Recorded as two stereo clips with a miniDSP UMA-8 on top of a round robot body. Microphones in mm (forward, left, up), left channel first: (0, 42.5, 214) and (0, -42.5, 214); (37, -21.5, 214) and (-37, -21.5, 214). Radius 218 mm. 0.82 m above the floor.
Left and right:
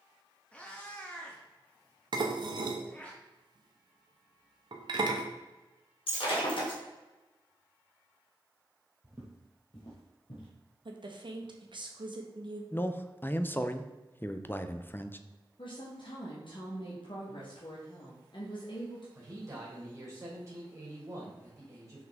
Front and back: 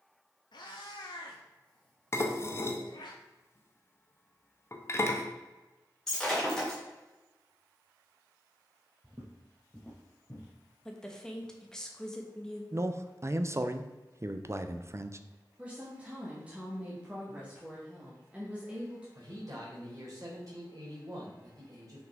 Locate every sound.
0.5 s a cat meowing: 15° left, 0.7 m
2.1 s dishes clattering: 55° right, 0.7 m
6.1 s breaking glass: 85° left, 1.9 m
9.0 s footsteps: 150° right, 1.0 m; by 10.5 s 60° left, 1.7 m
10.8 s a woman speaking: 80° right, 1.4 m
12.7 s a man speaking: 150° left, 0.7 m
15.6 s a woman speaking: 105° left, 1.6 m
19.1 s a man speaking: 145° right, 3 m